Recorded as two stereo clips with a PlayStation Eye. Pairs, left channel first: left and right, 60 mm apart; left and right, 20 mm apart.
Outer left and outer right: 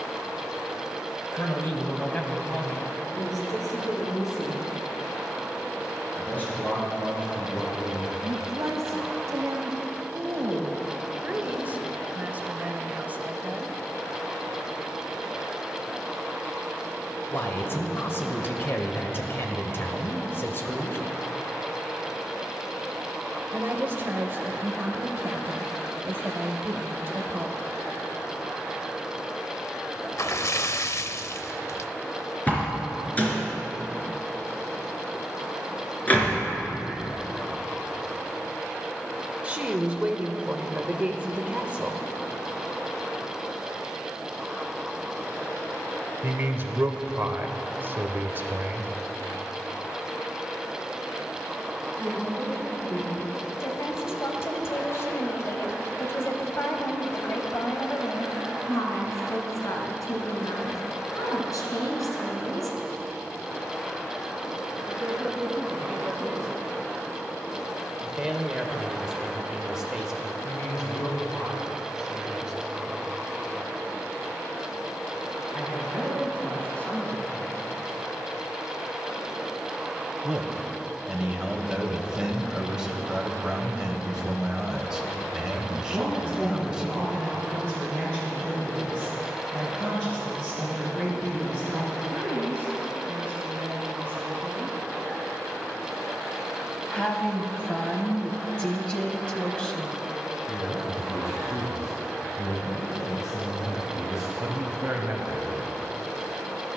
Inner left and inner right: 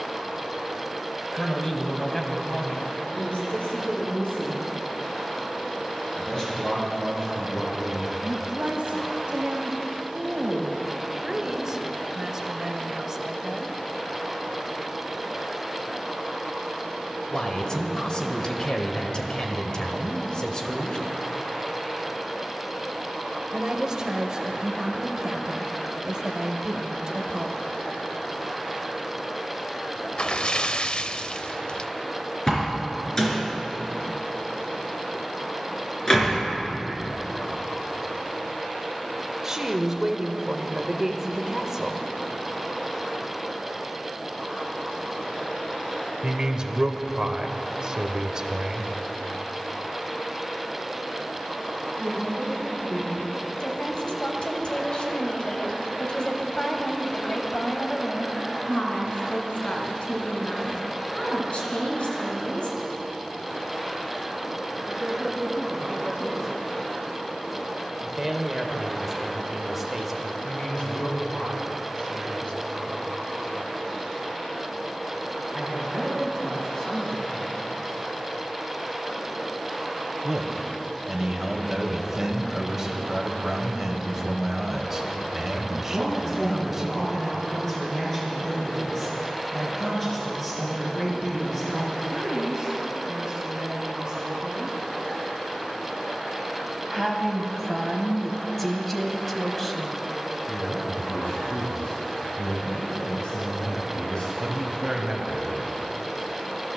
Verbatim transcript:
看到印度动画片很好。Yes, that's really amazing. That's a lot of fun to work with. It was, and oh, great. Master Mary outside there. Why, it's impossible to carry that to Camden Town, said Scrooge. And I discharged the incompetent captain. They said I had beaten them to the pulp. She was waiting for him at the gates of the castle. He means rook pie, Sylvie explained. The Francis Walton Taylor Shoemaker, which was at the far end of the great bend of the room, Mara told Trot, taking the line. How much change, Sylvie? Family airplane was in the space of rook pie. I have never touched something. Look, and he held out a thin, aristocratic brown hand before my eyes. The hand was shaking. Long before we often have one's reaction to this, our consciousness of the great beauties of having fun with D J Toshi. Very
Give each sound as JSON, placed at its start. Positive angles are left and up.
{"t": 1.3, "sound": "a man speaking", "side_deg": 40, "distance_m": 1.9}
{"t": 3.1, "sound": "a woman speaking", "side_deg": 70, "distance_m": 5.0}
{"t": 6.2, "sound": "a man speaking", "side_deg": 30, "distance_m": 6.5}
{"t": 8.2, "sound": "a woman speaking", "side_deg": -60, "distance_m": 2.5}
{"t": 11.2, "sound": "a woman speaking", "side_deg": -30, "distance_m": 1.2}
{"t": 17.3, "sound": "a man speaking", "side_deg": 40, "distance_m": 1.5}
{"t": 23.5, "sound": "a woman speaking", "side_deg": -35, "distance_m": 1.1}
{"t": 30.2, "sound": "a splash", "side_deg": 55, "distance_m": 0.5}
{"t": 32.5, "sound": "a door slam", "side_deg": 25, "distance_m": 3.5}
{"t": 39.4, "sound": "a woman speaking", "side_deg": -20, "distance_m": 0.8}
{"t": 46.2, "sound": "a man speaking", "side_deg": -35, "distance_m": 1.0}
{"t": 52.0, "sound": "a woman speaking", "side_deg": 15, "distance_m": 2.5}
{"t": 53.6, "sound": "a woman speaking", "side_deg": 45, "distance_m": 2.0}
{"t": 58.7, "sound": "a woman speaking", "side_deg": 70, "distance_m": 3.5}
{"t": 64.9, "sound": "a man speaking", "side_deg": 0, "distance_m": 4.0}
{"t": 68.0, "sound": "a man speaking", "side_deg": -10, "distance_m": 0.9}
{"t": 70.4, "sound": "a man speaking", "side_deg": 60, "distance_m": 4.5}
{"t": 75.5, "sound": "a man speaking", "side_deg": 20, "distance_m": 3.5}
{"t": 80.2, "sound": "a man speaking", "side_deg": -10, "distance_m": 1.4}
{"t": 85.9, "sound": "a woman speaking", "side_deg": 15, "distance_m": 4.5}
{"t": 92.1, "sound": "a woman speaking", "side_deg": -35, "distance_m": 2.5}
{"t": 96.9, "sound": "a woman speaking", "side_deg": 15, "distance_m": 1.8}
{"t": 100.5, "sound": "a man speaking", "side_deg": 55, "distance_m": 2.5}
{"t": 104.4, "sound": "a man speaking", "side_deg": -35, "distance_m": 1.5}